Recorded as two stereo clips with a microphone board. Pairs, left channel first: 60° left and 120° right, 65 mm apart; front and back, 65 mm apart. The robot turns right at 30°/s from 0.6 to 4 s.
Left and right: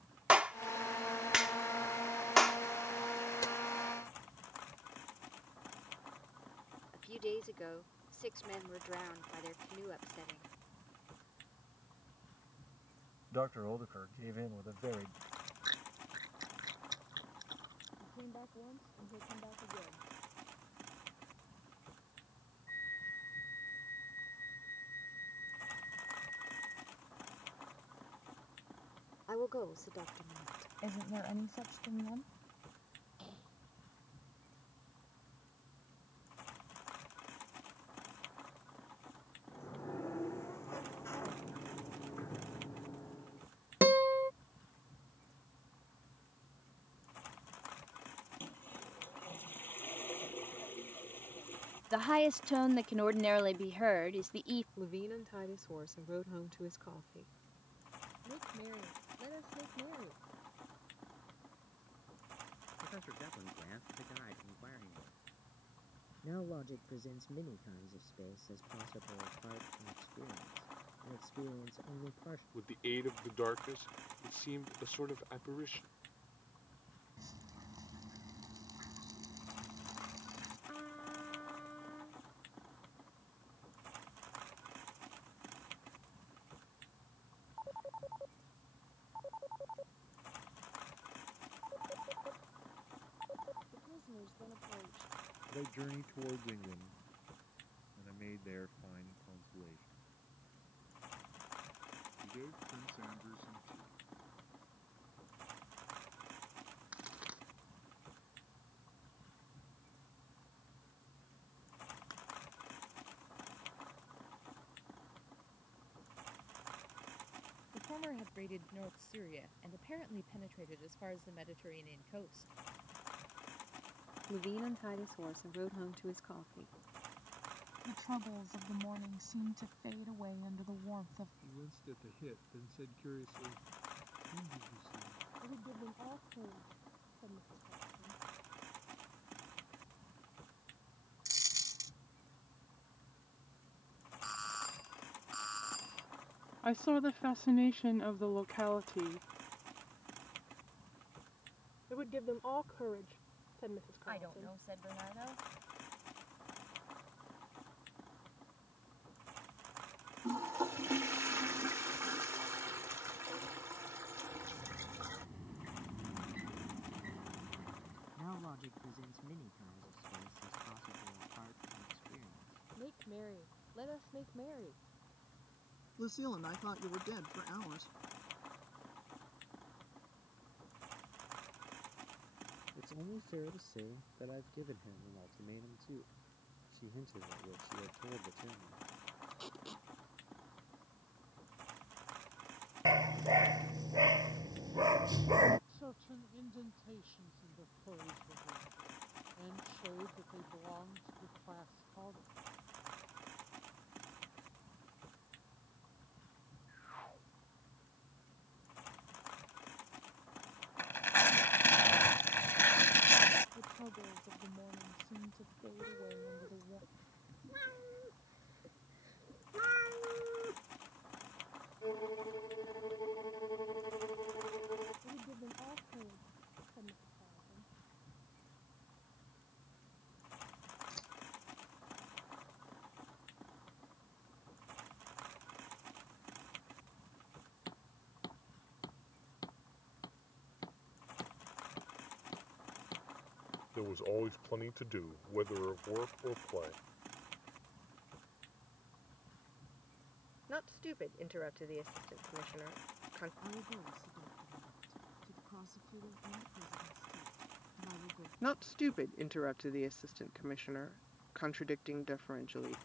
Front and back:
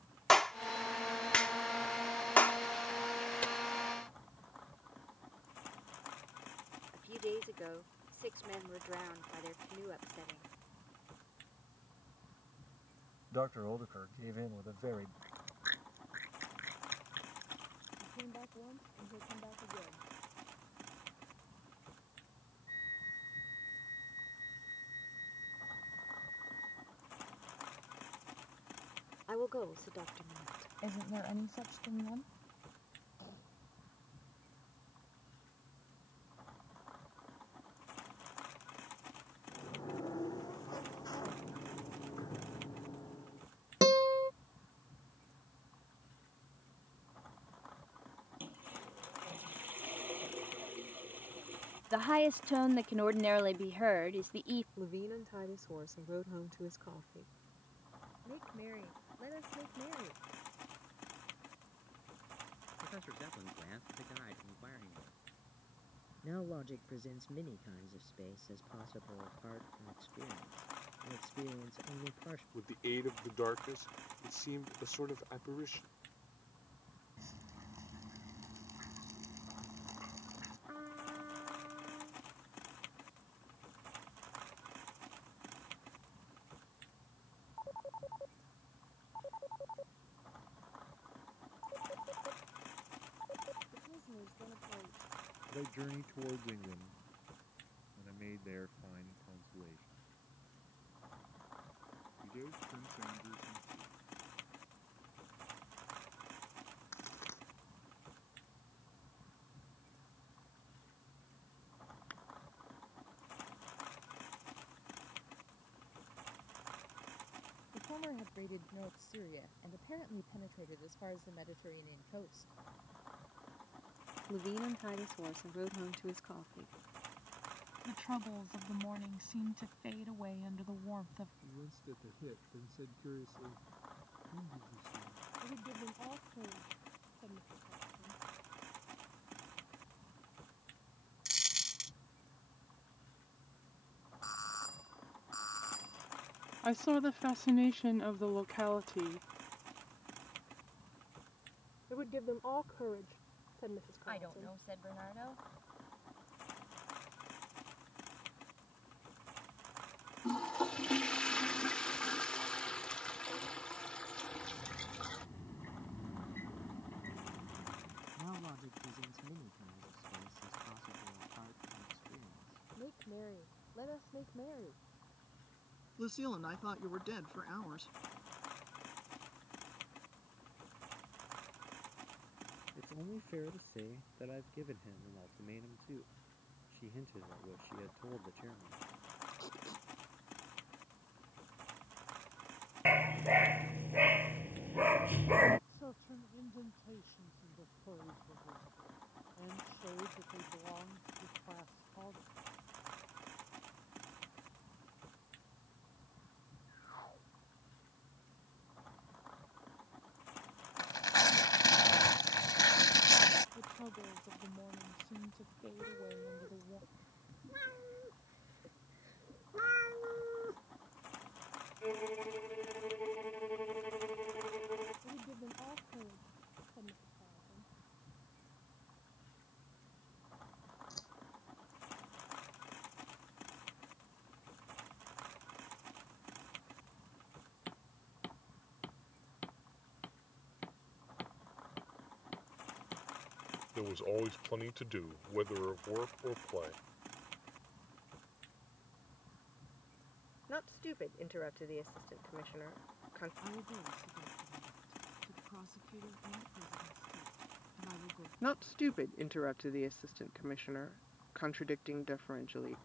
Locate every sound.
0.3 s a clap: 75° right; by 2.6 s 15° right
3.4 s tearing paper: 65° left; by 3.6 s 70° left
6.9 s a woman speaking: 130° left
13.3 s a man speaking: 160° right
15.2 s chewing: 125° right
18.0 s a woman speaking: 45° left
22.7 s a flute: 5° left
29.3 s a woman speaking: 65° left
30.8 s a woman speaking: 25° left
33.2 s a gunshot: 40° right
39.5 s a sliding door: 10° left
43.8 s a guitar: 175° right
48.4 s a toilet flushing: 120° left
51.9 s a woman speaking: 175° right
54.8 s a woman speaking: 165° left
58.2 s a woman speaking: 130° right
62.8 s a man speaking: 115° left
66.2 s a man speaking: 85° left
72.5 s a man speaking: 5° left
77.2 s dripping: 140° right
80.7 s a trumpet: 130° left
87.6 s a phone ringing: 45° right
93.7 s a woman speaking: 40° right
95.5 s a man speaking: 120° left
102.2 s a man speaking: 55° right
106.9 s a crack: 50° right
112.1 s crushing: 65° left
117.7 s a woman speaking: 20° right
124.3 s a woman speaking: 45° left
127.9 s a woman speaking: 105° right
131.4 s a man speaking: 165° left
135.4 s a woman speaking: 95° right
141.2 s a dropped coin: 95° right
144.2 s a doorbell: 25° right
146.6 s a woman speaking: 85° left
151.9 s a woman speaking: 5° left
154.1 s a woman speaking: 65° right
160.2 s a toilet flushing: 75° right
164.3 s a sliding door: 50° right
168.2 s a man speaking: 170° left
172.8 s a woman speaking: 40° right
176.0 s a woman speaking: 85° left
182.8 s a man speaking: 120° right
189.3 s tape being pulled: 25° right
192.8 s a dog barking: 120° right
195.7 s a man speaking: 50° right
206.7 s a whoosh: 10° right
210.8 s tearing paper: 10° left
213.6 s a woman speaking: 90° right
215.8 s a cat meowing: 145° right
221.8 s a violin: 65° left
225.0 s a woman speaking: 95° right
230.9 s scissors: 20° right
237.7 s hammering: 70° left
243.8 s a man speaking: 95° left
250.5 s a woman speaking: 55° right
253.4 s a woman speaking: 105° right
258.4 s a woman speaking: 10° left